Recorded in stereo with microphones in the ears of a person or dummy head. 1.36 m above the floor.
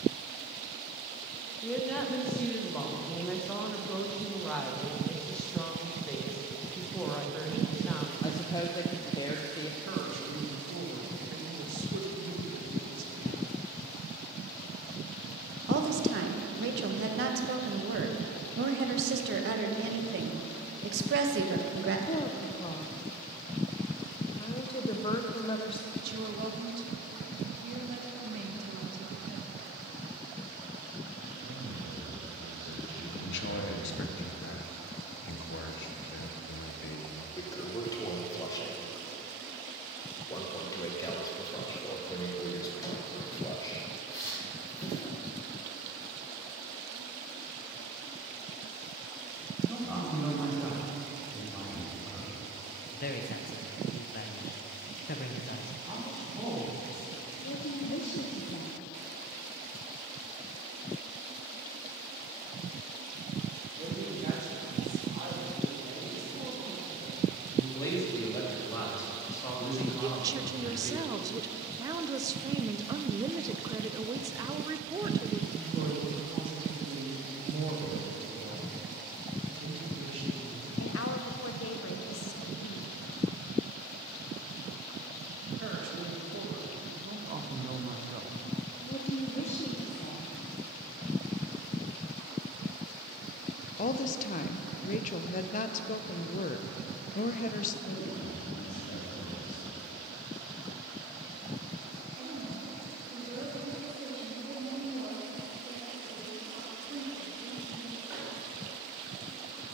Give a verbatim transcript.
We had not been seated long when I saw an approaching rival make a strong face before I heard any sound. I suppose they could bear to see a curse moving forward, and he would swiftly use. All this time, Rachel had not spoken a word, nor had her sister uttered anything expressive of congratulation. I want to divert the letters that you are welcome to. Here let it remain till I take it back. Shall I expect you to inquire if you can communicate? It could work toward flushing. One point to make out the flush, or twenty years point to flush. Don't ask me about myself. Very sensitive. Covering his eyes. Oh, what do you wish to do? Picture to yourselves what boundless fame and unlimited credit awaits our report. An hour before daybreak, this is the key. First, moving forward, I don't often know myself. What do you wish me to say? All this time, Rachel had not spoken a word, nor had her spoken.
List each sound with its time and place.
1.6 s a woman speaking: 5° left (ahead or behind), 1.1 m
8.2 s a woman speaking: 20° left (ahead or behind), 0.6 m
9.8 s a woman speaking: 80° right, 1.7 m
15.7 s a woman speaking: 70° right (ahead or behind), 1.3 m
22.1 s a woman speaking: 25° left (ahead or behind), 0.7 m
26.0 s a woman speaking: 65° right (ahead or behind), 1.3 m
31.4 s a man speaking: 75° right (ahead or behind), 1.5 m
33.2 s a man speaking: 70° left (ahead or behind), 0.8 m
37.4 s a toilet flushing: 20° left (ahead or behind), 1.1 m
44.1 s tearing paper: 15° left (ahead or behind), 4 m
49.6 s a man speaking: 5° right (ahead or behind), 2.5 m
52.9 s a man speaking: 45° left (ahead or behind), 0.8 m
55.8 s a woman speaking: 25° right (ahead or behind), 3 m
57.4 s a woman speaking: 60° left (ahead or behind), 0.8 m
63.8 s a woman speaking: 45° right (ahead or behind), 3 m
67.5 s a man speaking: 15° left (ahead or behind), 2.5 m
70.0 s a woman speaking: 20° right (ahead or behind), 0.5 m
75.5 s a woman speaking: 35° right (ahead or behind), 2.5 m
80.8 s a woman speaking: 80° left, 0.8 m
85.6 s a woman speaking: 80° right, 1.9 m
87.0 s a man speaking: 40° right (ahead or behind), 1.0 m
88.8 s a woman speaking: 30° left (ahead or behind), 1.2 m
93.8 s a woman speaking: 45° left (ahead or behind), 0.6 m
97.8 s a man speaking: 60° left (ahead or behind), 2 m
102.2 s a woman speaking: 30° right (ahead or behind), 3 m
108.1 s a microwave: 20° right (ahead or behind), 2.5 m